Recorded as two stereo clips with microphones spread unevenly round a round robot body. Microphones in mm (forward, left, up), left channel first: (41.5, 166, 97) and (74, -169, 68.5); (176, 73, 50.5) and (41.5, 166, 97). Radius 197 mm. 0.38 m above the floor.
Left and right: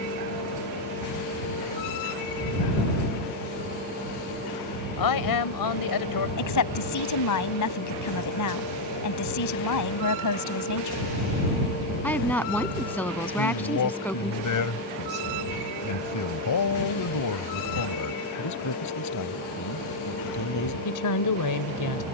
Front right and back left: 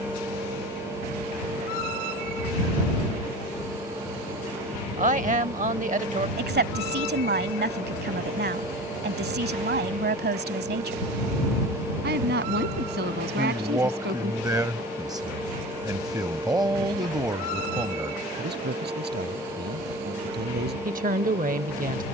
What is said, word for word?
I am on the editor. Except deceit and lying, nothing could come of it now. And deceit and lying were opposed to his nature. I have not wanted syllables where actions are spoken. Walked in there, he said, and filled all the doors with cognac. For this purpose, this time, for ten days. He turned away and began to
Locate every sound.
5.0 s a man speaking: 105° left
6.4 s a woman speaking: 135° left
12.0 s a woman speaking: straight behind
13.4 s a man speaking: 70° left
18.4 s a man speaking: 140° left
20.9 s a woman speaking: 110° left